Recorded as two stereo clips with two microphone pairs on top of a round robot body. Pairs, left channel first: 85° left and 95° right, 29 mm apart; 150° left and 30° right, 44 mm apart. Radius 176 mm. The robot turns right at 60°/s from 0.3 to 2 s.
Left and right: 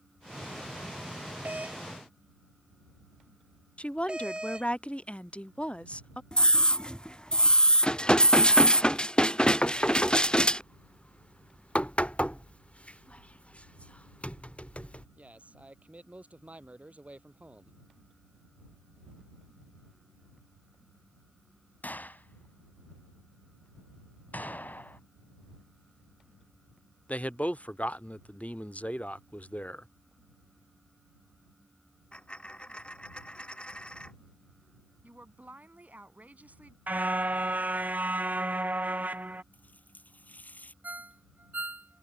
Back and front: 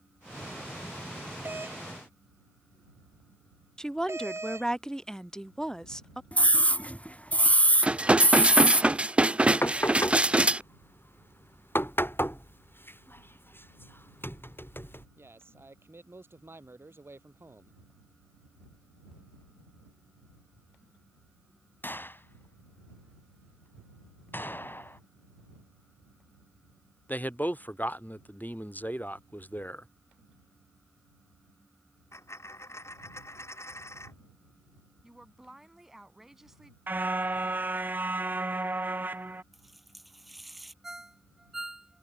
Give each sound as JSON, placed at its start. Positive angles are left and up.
{"t": 1.4, "sound": "a doorbell", "azimuth_deg": -75}
{"t": 3.8, "sound": "a woman speaking", "azimuth_deg": 80}
{"t": 6.3, "sound": "a scream", "azimuth_deg": 130}
{"t": 7.8, "sound": "dishes clattering", "azimuth_deg": 25}
{"t": 9.6, "sound": "knocking", "azimuth_deg": 125}
{"t": 15.2, "sound": "a man speaking", "azimuth_deg": -65}
{"t": 21.8, "sound": "a gunshot", "azimuth_deg": 105}
{"t": 27.1, "sound": "a man speaking", "azimuth_deg": 110}
{"t": 32.1, "sound": "a dropped coin", "azimuth_deg": 135}
{"t": 35.0, "sound": "a woman speaking", "azimuth_deg": -115}
{"t": 36.9, "sound": "a car horn", "azimuth_deg": -80}
{"t": 39.5, "sound": "a running tap", "azimuth_deg": 55}
{"t": 40.8, "sound": "a ringtone", "azimuth_deg": -110}